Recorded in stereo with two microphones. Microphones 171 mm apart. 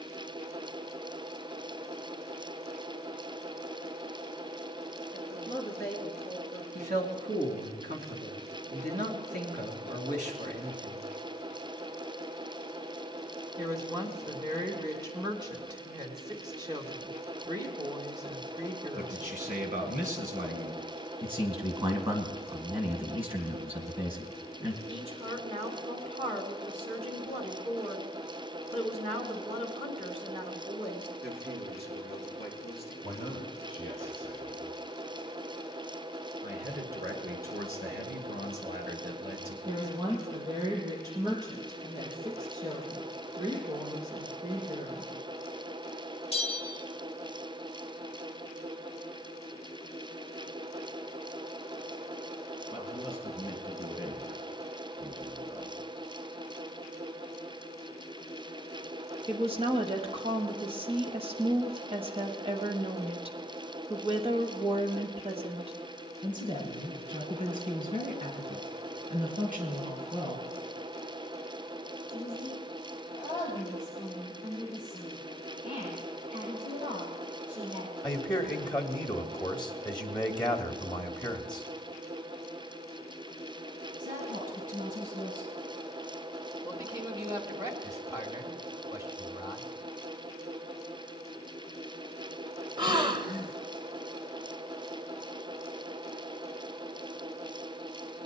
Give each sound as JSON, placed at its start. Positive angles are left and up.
{"t": 5.1, "sound": "a woman speaking", "side_deg": -55, "distance_m": 4.0}
{"t": 6.8, "sound": "a man speaking", "side_deg": -50, "distance_m": 2.5}
{"t": 13.6, "sound": "a woman speaking", "side_deg": -25, "distance_m": 1.3}
{"t": 18.9, "sound": "a man speaking", "side_deg": -50, "distance_m": 3.0}
{"t": 21.2, "sound": "a man speaking", "side_deg": -30, "distance_m": 2.5}
{"t": 24.9, "sound": "a woman speaking", "side_deg": -35, "distance_m": 2.5}
{"t": 31.2, "sound": "a man speaking", "side_deg": -75, "distance_m": 3.5}
{"t": 33.0, "sound": "a man speaking", "side_deg": -50, "distance_m": 2.5}
{"t": 36.4, "sound": "a man speaking", "side_deg": -65, "distance_m": 3.5}
{"t": 39.6, "sound": "a woman speaking", "side_deg": -25, "distance_m": 5.5}
{"t": 46.3, "sound": "a bell", "side_deg": 35, "distance_m": 0.6}
{"t": 52.7, "sound": "a man speaking", "side_deg": -30, "distance_m": 4.0}
{"t": 59.3, "sound": "a woman speaking", "side_deg": -35, "distance_m": 1.4}
{"t": 66.2, "sound": "a woman speaking", "side_deg": -55, "distance_m": 4.0}
{"t": 72.1, "sound": "a woman speaking", "side_deg": -45, "distance_m": 6.0}
{"t": 78.0, "sound": "a man speaking", "side_deg": 5, "distance_m": 1.4}
{"t": 84.0, "sound": "a woman speaking", "side_deg": -50, "distance_m": 3.0}
{"t": 86.6, "sound": "a man speaking", "side_deg": -20, "distance_m": 1.7}
{"t": 92.8, "sound": "a gasp", "side_deg": -25, "distance_m": 0.9}